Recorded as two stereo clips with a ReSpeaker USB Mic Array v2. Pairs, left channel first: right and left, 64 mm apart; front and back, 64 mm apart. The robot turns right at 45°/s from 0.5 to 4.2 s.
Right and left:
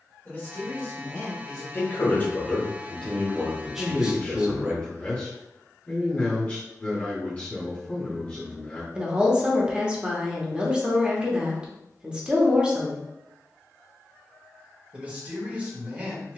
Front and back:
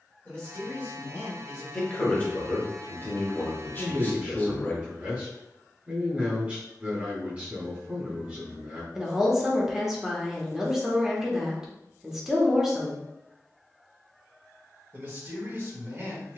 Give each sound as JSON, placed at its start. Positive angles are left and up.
{"t": 0.2, "sound": "a man speaking", "azimuth_deg": -60, "distance_m": 1.7}
{"t": 1.7, "sound": "a man speaking", "azimuth_deg": -75, "distance_m": 0.8}
{"t": 3.8, "sound": "a man speaking", "azimuth_deg": -155, "distance_m": 0.8}
{"t": 8.9, "sound": "a woman speaking", "azimuth_deg": 115, "distance_m": 0.7}
{"t": 14.9, "sound": "a man speaking", "azimuth_deg": 150, "distance_m": 1.0}